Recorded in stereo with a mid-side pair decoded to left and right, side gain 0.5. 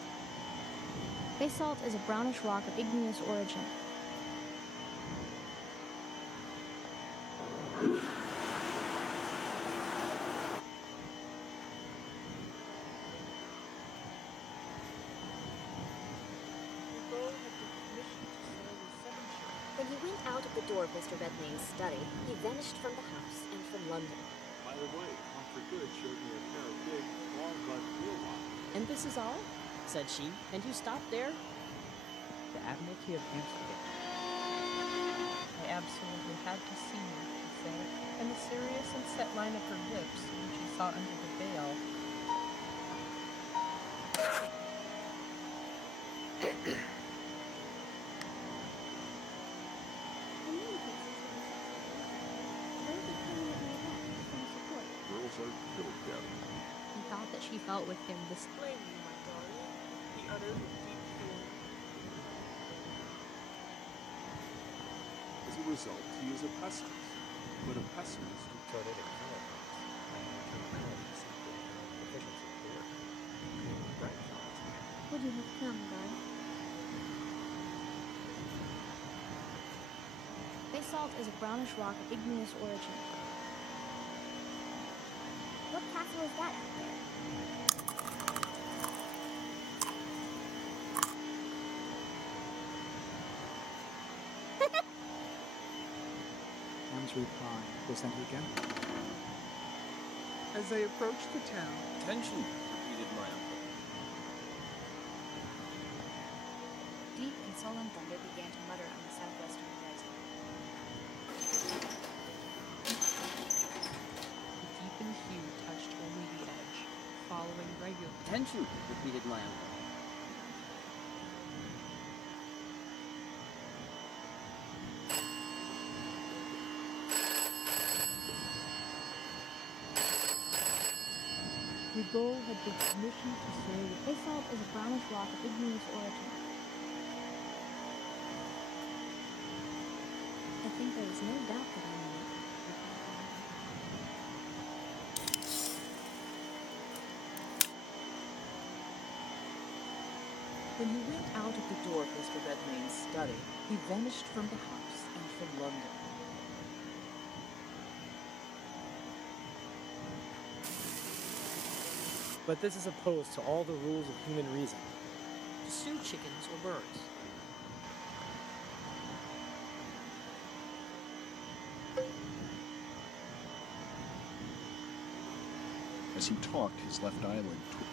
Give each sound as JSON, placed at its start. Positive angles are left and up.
{"t": 1.4, "sound": "a woman speaking", "azimuth_deg": 0}
{"t": 7.4, "sound": "a toilet flushing", "azimuth_deg": 30}
{"t": 16.9, "sound": "a woman speaking", "azimuth_deg": 40}
{"t": 19.8, "sound": "a woman speaking", "azimuth_deg": 40}
{"t": 24.6, "sound": "a man speaking", "azimuth_deg": -50}
{"t": 28.7, "sound": "a man speaking", "azimuth_deg": -45}
{"t": 32.5, "sound": "a man speaking", "azimuth_deg": 45}
{"t": 33.9, "sound": "a violin", "azimuth_deg": 35}
{"t": 35.6, "sound": "a woman speaking", "azimuth_deg": 30}
{"t": 42.3, "sound": "a piano", "azimuth_deg": 50}
{"t": 44.1, "sound": "a zipper", "azimuth_deg": 45}
{"t": 46.4, "sound": "throat clearing", "azimuth_deg": 0}
{"t": 50.5, "sound": "a woman speaking", "azimuth_deg": 35}
{"t": 55.1, "sound": "a man speaking", "azimuth_deg": -20}
{"t": 57.0, "sound": "a woman speaking", "azimuth_deg": 20}
{"t": 58.6, "sound": "a woman speaking", "azimuth_deg": 65}
{"t": 65.5, "sound": "a man speaking", "azimuth_deg": 0}
{"t": 68.7, "sound": "a man speaking", "azimuth_deg": 65}
{"t": 75.1, "sound": "a woman speaking", "azimuth_deg": 15}
{"t": 80.7, "sound": "a woman speaking", "azimuth_deg": -60}
{"t": 85.7, "sound": "a woman speaking", "azimuth_deg": 25}
{"t": 87.7, "sound": "chewing", "azimuth_deg": -55}
{"t": 94.6, "sound": "a giggle", "azimuth_deg": -35}
{"t": 96.9, "sound": "a man speaking", "azimuth_deg": 30}
{"t": 98.6, "sound": "a cupboard door", "azimuth_deg": 15}
{"t": 100.5, "sound": "a woman speaking", "azimuth_deg": 10}
{"t": 101.9, "sound": "a man speaking", "azimuth_deg": -15}
{"t": 107.2, "sound": "a woman speaking", "azimuth_deg": -5}
{"t": 111.3, "sound": "dishes clattering", "azimuth_deg": 35}
{"t": 114.6, "sound": "a woman speaking", "azimuth_deg": -35}
{"t": 118.2, "sound": "a man speaking", "azimuth_deg": 65}
{"t": 125.1, "sound": "a phone ringing", "azimuth_deg": -45}
{"t": 131.9, "sound": "a woman speaking", "azimuth_deg": 40}
{"t": 134.1, "sound": "a woman speaking", "azimuth_deg": 30}
{"t": 140.6, "sound": "a woman speaking", "azimuth_deg": 70}
{"t": 145.2, "sound": "tape being pulled", "azimuth_deg": 45}
{"t": 150.8, "sound": "a woman speaking", "azimuth_deg": 35}
{"t": 160.6, "sound": "frying", "azimuth_deg": -70}
{"t": 162.5, "sound": "a man speaking", "azimuth_deg": -40}
{"t": 165.7, "sound": "a man speaking", "azimuth_deg": -15}
{"t": 172.0, "sound": "a cowbell", "azimuth_deg": -10}
{"t": 176.2, "sound": "a man speaking", "azimuth_deg": 65}